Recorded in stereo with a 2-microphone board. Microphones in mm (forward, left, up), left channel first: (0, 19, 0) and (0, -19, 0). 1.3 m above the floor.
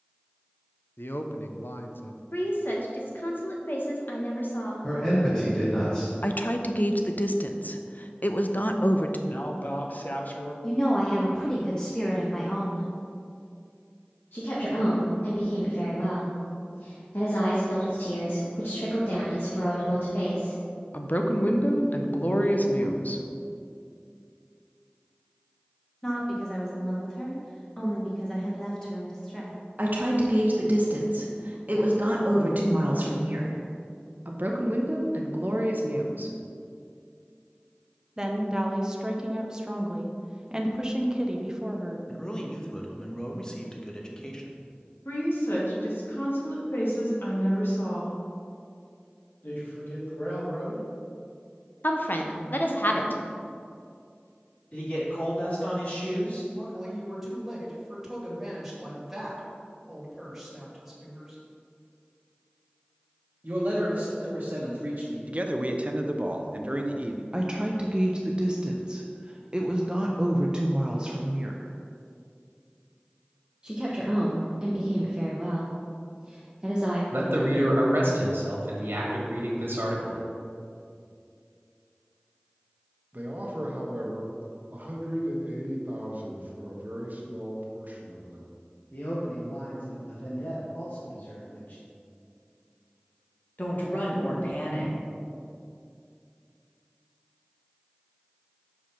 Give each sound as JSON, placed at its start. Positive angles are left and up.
{"t": 1.0, "sound": "a man speaking", "side_deg": 70, "distance_m": 0.6}
{"t": 2.3, "sound": "a woman speaking", "side_deg": 60, "distance_m": 1.3}
{"t": 4.8, "sound": "a man speaking", "side_deg": 20, "distance_m": 1.7}
{"t": 6.2, "sound": "a woman speaking", "side_deg": 50, "distance_m": 0.6}
{"t": 9.3, "sound": "a man speaking", "side_deg": 50, "distance_m": 0.9}
{"t": 10.6, "sound": "a woman speaking", "side_deg": 20, "distance_m": 0.7}
{"t": 14.3, "sound": "a woman speaking", "side_deg": 75, "distance_m": 1.5}
{"t": 20.9, "sound": "a woman speaking", "side_deg": 50, "distance_m": 0.7}
{"t": 26.0, "sound": "a woman speaking", "side_deg": 15, "distance_m": 2.0}
{"t": 29.8, "sound": "a woman speaking", "side_deg": -50, "distance_m": 1.0}
{"t": 34.2, "sound": "a woman speaking", "side_deg": -55, "distance_m": 0.7}
{"t": 38.2, "sound": "a woman speaking", "side_deg": -15, "distance_m": 0.7}
{"t": 42.1, "sound": "a man speaking", "side_deg": 20, "distance_m": 1.0}
{"t": 45.0, "sound": "a woman speaking", "side_deg": 80, "distance_m": 2.5}
{"t": 49.4, "sound": "a man speaking", "side_deg": 60, "distance_m": 2.5}
{"t": 51.8, "sound": "a woman speaking", "side_deg": 60, "distance_m": 0.8}
{"t": 54.7, "sound": "a man speaking", "side_deg": 45, "distance_m": 2.5}
{"t": 56.5, "sound": "a woman speaking", "side_deg": -5, "distance_m": 1.9}
{"t": 63.4, "sound": "a man speaking", "side_deg": -60, "distance_m": 1.2}
{"t": 65.3, "sound": "a man speaking", "side_deg": -35, "distance_m": 0.7}
{"t": 67.3, "sound": "a woman speaking", "side_deg": -25, "distance_m": 0.5}
{"t": 73.6, "sound": "a woman speaking", "side_deg": -20, "distance_m": 0.8}
{"t": 77.1, "sound": "a man speaking", "side_deg": -80, "distance_m": 1.4}
{"t": 83.1, "sound": "a man speaking", "side_deg": -50, "distance_m": 1.2}
{"t": 88.9, "sound": "a man speaking", "side_deg": 50, "distance_m": 1.1}
{"t": 93.6, "sound": "a woman speaking", "side_deg": 50, "distance_m": 1.7}